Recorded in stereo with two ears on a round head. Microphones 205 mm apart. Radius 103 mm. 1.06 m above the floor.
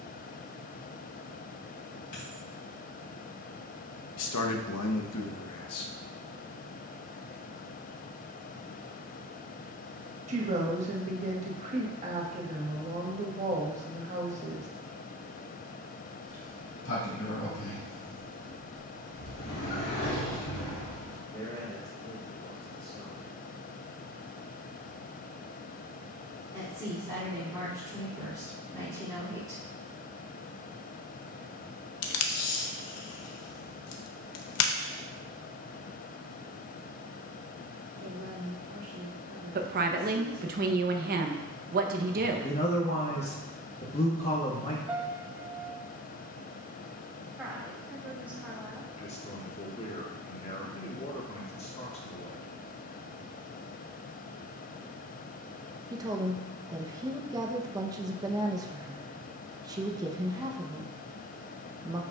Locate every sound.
2.1 s a dropped coin: 50° left (ahead or behind), 3.5 m
4.2 s a man speaking: 70° left (ahead or behind), 1.0 m
10.3 s a woman speaking: 30° right (ahead or behind), 1.5 m
16.2 s a sliding door: 60° left (ahead or behind), 1.8 m
21.3 s a man speaking: 25° left (ahead or behind), 3 m
26.5 s a woman speaking: 20° right (ahead or behind), 2.5 m
32.0 s tape being pulled: 70° left (ahead or behind), 0.8 m
38.0 s a woman speaking: 65° right (ahead or behind), 2 m
39.5 s a woman speaking: 40° right (ahead or behind), 0.8 m
42.2 s a man speaking: 30° left (ahead or behind), 0.9 m
44.9 s a piano: 10° right (ahead or behind), 0.6 m
47.4 s a woman speaking: 5° right (ahead or behind), 2 m
49.0 s a man speaking: 25° left (ahead or behind), 1.5 m
55.9 s a woman speaking: 15° right (ahead or behind), 0.8 m